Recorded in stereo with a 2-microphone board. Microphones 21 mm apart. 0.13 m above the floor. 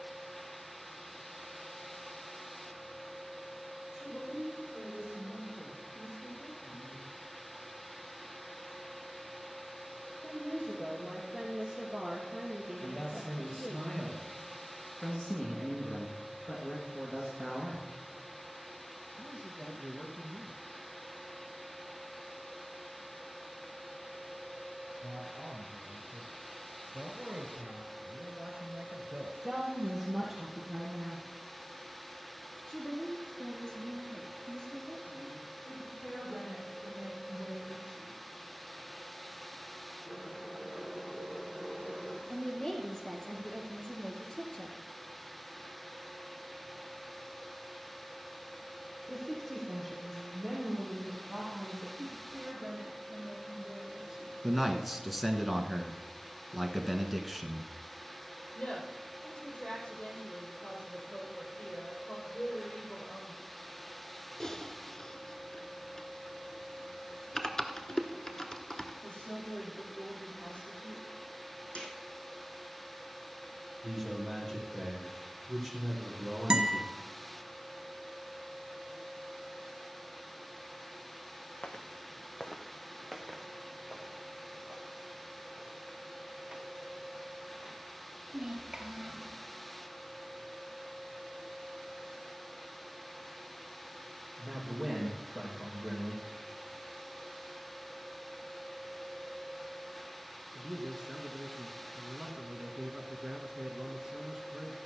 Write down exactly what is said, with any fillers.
Unless you smile. I see, I need one. But where for dost thou art? How is it that you're working here? Right on, Francis. Don't worry, Cal. You're working like a goat. Done as much as the time now. To believe there is no hope, please forget me. Farewell, and you may dispense under the influence of Lady Tiptoe. The sixteenth centuries, then ruled with hot eyes of the nights descended on her like a benediction. No, if you drafted anyone because of the Pope or Theo, it's called good or evil omen. The silver and the golden prostitute. These are magic bears, which never grow anything. About to win, cried Fawn grimly. The buglers sounded their truth, and reluctantly they gave up the ground which they had won with so much courage.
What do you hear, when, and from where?
3.9 s a woman speaking: 75° left (ahead or behind), 5.5 m
10.2 s a woman speaking: 10° right (ahead or behind), 3 m
12.8 s a woman speaking: 30° left (ahead or behind), 3 m
15.0 s a man speaking: 40° left (ahead or behind), 2 m
19.2 s a man speaking: 5° right (ahead or behind), 1.1 m
25.0 s a man speaking: 45° right (ahead or behind), 2 m
29.4 s a woman speaking: 5° right (ahead or behind), 2.5 m
32.7 s a woman speaking: 35° left (ahead or behind), 2.0 m
35.6 s a woman speaking: 25° left (ahead or behind), 5 m
40.1 s boiling: 20° left (ahead or behind), 4.5 m
42.3 s a woman speaking: 30° left (ahead or behind), 2.5 m
49.1 s a woman speaking: 15° left (ahead or behind), 3.5 m
52.0 s a woman speaking: 25° right (ahead or behind), 4.5 m
54.4 s a man speaking: centre (ahead or behind), 1.2 m
58.5 s a woman speaking: 70° left (ahead or behind), 3.5 m
64.4 s typing on a keyboard: 25° left (ahead or behind), 0.9 m
69.0 s a woman speaking: 65° left (ahead or behind), 7 m
71.8 s a snare drum: 75° left (ahead or behind), 3.5 m
73.8 s a man speaking: 10° left (ahead or behind), 3.5 m
76.5 s a guitar: 45° right (ahead or behind), 1.2 m
81.6 s footsteps: 70° left (ahead or behind), 0.7 m; by 87.8 s 30° right (ahead or behind), 3.5 m
88.3 s a child speaking: 35° right (ahead or behind), 2 m
94.4 s a man speaking: 5° right (ahead or behind), 4 m
100.5 s a man speaking: 15° right (ahead or behind), 1.1 m